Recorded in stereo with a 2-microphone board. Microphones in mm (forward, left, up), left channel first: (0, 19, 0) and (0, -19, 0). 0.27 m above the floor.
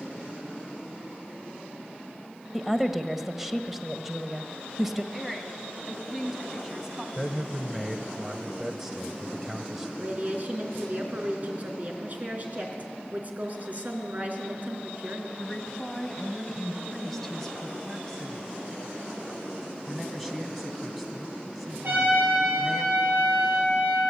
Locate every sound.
2.5 s a woman speaking: 5° right (ahead or behind), 1.3 m
5.1 s a woman speaking: 10° right (ahead or behind), 2 m
7.2 s a man speaking: 10° right (ahead or behind), 0.9 m
10.0 s a woman speaking: 45° right (ahead or behind), 4 m
15.4 s a woman speaking: 5° left (ahead or behind), 2 m
19.9 s a woman speaking: 5° right (ahead or behind), 2.5 m
21.8 s a trumpet: 60° right (ahead or behind), 8 m